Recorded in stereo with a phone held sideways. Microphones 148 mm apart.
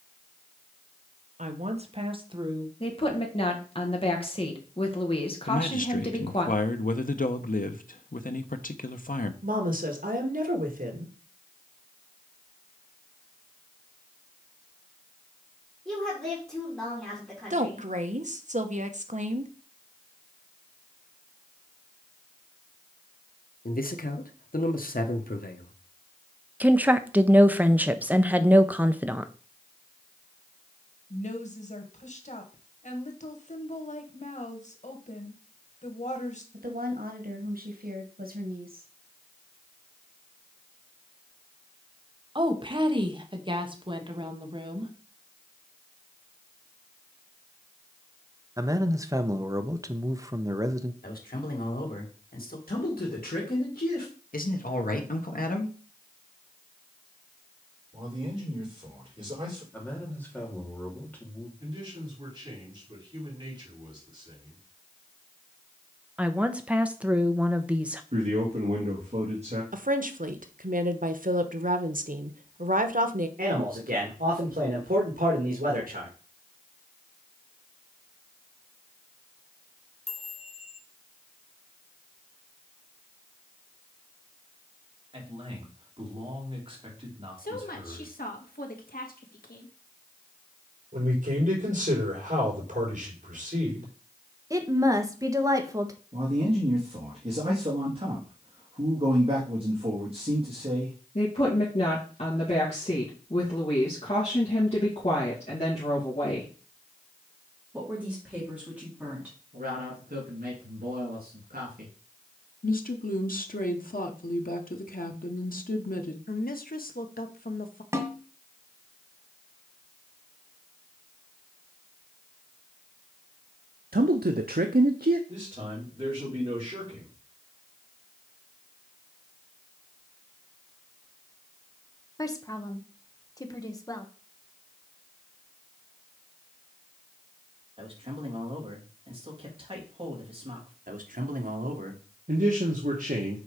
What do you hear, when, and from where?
1.4 s a woman speaking: 55° right (ahead or behind), 1.2 m; by 2.7 s 25° right (ahead or behind), 1.6 m
2.8 s a woman speaking: 40° left (ahead or behind), 1.6 m
5.5 s a man speaking: 65° left (ahead or behind), 0.8 m
9.4 s a woman speaking: 70° right (ahead or behind), 1.6 m
15.8 s a woman speaking: centre (ahead or behind), 3.5 m
17.5 s a woman speaking: 55° right (ahead or behind), 1.0 m
23.6 s a man speaking: 75° left (ahead or behind), 1.1 m
26.6 s a woman speaking: 10° right (ahead or behind), 0.5 m
31.1 s a woman speaking: 50° left (ahead or behind), 1.5 m
36.5 s a woman speaking: 80° right, 1.3 m
42.4 s a woman speaking: 35° right (ahead or behind), 1.3 m
48.6 s a man speaking: 20° right (ahead or behind), 0.8 m
51.0 s a man speaking: 80° left, 2 m
52.7 s a man speaking: 75° left (ahead or behind), 2.5 m
54.3 s a man speaking: 70° left (ahead or behind), 1.5 m
57.9 s a man speaking: 35° right (ahead or behind), 4.5 m
59.7 s a man speaking: 10° left (ahead or behind), 3 m
61.6 s a man speaking: 30° right (ahead or behind), 5 m
66.2 s a woman speaking: 10° right (ahead or behind), 0.9 m
68.1 s a man speaking: 45° right (ahead or behind), 1.8 m
69.7 s a woman speaking: 65° right (ahead or behind), 0.9 m
73.4 s a man speaking: 70° right (ahead or behind), 1.6 m
80.1 s a chime: 45° left (ahead or behind), 1.1 m
85.1 s a man speaking: 35° right (ahead or behind), 3 m
87.4 s a woman speaking: 80° left, 1.8 m
90.9 s a man speaking: 55° right (ahead or behind), 4.5 m
94.5 s a woman speaking: 20° right (ahead or behind), 1.3 m
96.1 s a man speaking: 40° right (ahead or behind), 2.0 m
101.2 s a woman speaking: 45° left (ahead or behind), 2.5 m
107.7 s a woman speaking: 10° right (ahead or behind), 2.5 m
109.5 s a man speaking: 85° right, 3 m
112.6 s a woman speaking: 70° left (ahead or behind), 1.0 m
116.3 s a woman speaking: 75° left (ahead or behind), 1.1 m
117.9 s a snare drum: 20° right (ahead or behind), 1.4 m
123.9 s a man speaking: 85° right, 0.6 m
125.3 s a man speaking: 35° right (ahead or behind), 3.5 m
132.2 s a woman speaking: 25° left (ahead or behind), 1.1 m
137.8 s a man speaking: 35° right (ahead or behind), 3 m
140.9 s a man speaking: 65° right (ahead or behind), 1.6 m
142.3 s a man speaking: 60° right (ahead or behind), 1.3 m